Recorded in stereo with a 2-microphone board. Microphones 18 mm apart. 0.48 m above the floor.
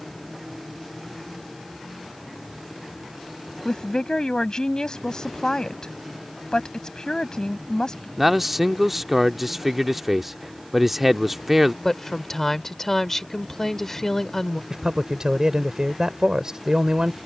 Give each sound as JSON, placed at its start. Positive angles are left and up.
{"t": 3.6, "sound": "a woman speaking", "side_deg": 50}
{"t": 8.2, "sound": "a man speaking", "side_deg": -15}
{"t": 11.8, "sound": "a woman speaking", "side_deg": 25}
{"t": 14.7, "sound": "a man speaking", "side_deg": -40}